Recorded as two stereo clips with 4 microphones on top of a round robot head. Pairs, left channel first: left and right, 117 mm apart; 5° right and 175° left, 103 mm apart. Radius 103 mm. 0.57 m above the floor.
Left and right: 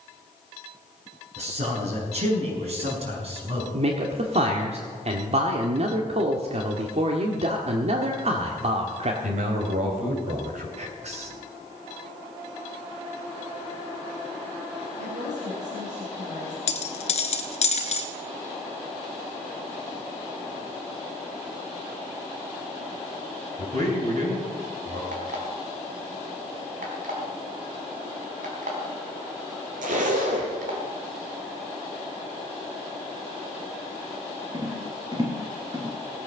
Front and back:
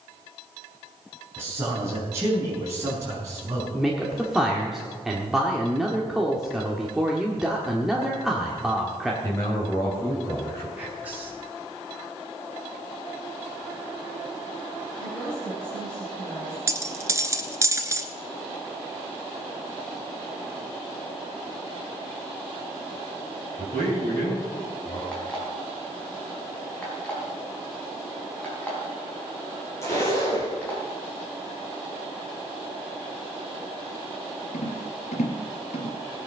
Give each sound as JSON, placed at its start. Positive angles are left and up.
{"t": 1.4, "sound": "a man speaking", "azimuth_deg": -115, "distance_m": 5.0}
{"t": 3.7, "sound": "a man speaking", "azimuth_deg": -100, "distance_m": 1.4}
{"t": 9.2, "sound": "a man speaking", "azimuth_deg": -75, "distance_m": 4.0}
{"t": 10.8, "sound": "whispering", "azimuth_deg": -110, "distance_m": 3.0}
{"t": 15.0, "sound": "a woman speaking", "azimuth_deg": -90, "distance_m": 3.0}
{"t": 16.7, "sound": "a dropped coin", "azimuth_deg": 110, "distance_m": 1.2}
{"t": 23.6, "sound": "a man speaking", "azimuth_deg": -75, "distance_m": 5.5}
{"t": 25.1, "sound": "an alarm clock", "azimuth_deg": -85, "distance_m": 3.5}
{"t": 29.8, "sound": "a zipper", "azimuth_deg": -75, "distance_m": 3.0}
{"t": 34.5, "sound": "a rattle", "azimuth_deg": -25, "distance_m": 2.5}